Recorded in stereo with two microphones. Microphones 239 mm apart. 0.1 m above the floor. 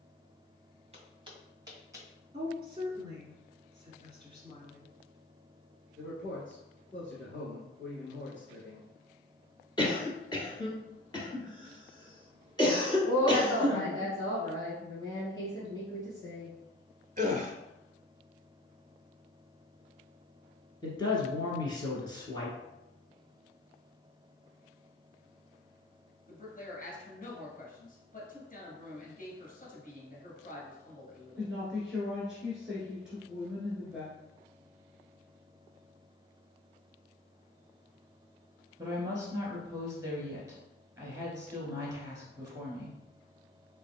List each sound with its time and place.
0.9 s footsteps: 25° right (ahead or behind), 1.4 m; by 2.0 s 15° right (ahead or behind), 2 m
2.3 s a woman speaking: 20° right (ahead or behind), 1.6 m
6.0 s a man speaking: 5° left (ahead or behind), 1.6 m
9.8 s a cough: 20° left (ahead or behind), 1.6 m
13.0 s a woman speaking: 15° left (ahead or behind), 1.7 m
17.2 s a gasp: 35° right (ahead or behind), 0.6 m
20.8 s a man speaking: 15° left (ahead or behind), 1.4 m
26.3 s a man speaking: 35° left (ahead or behind), 1.7 m
31.4 s a woman speaking: 5° right (ahead or behind), 1.4 m
38.8 s a woman speaking: 15° right (ahead or behind), 1.3 m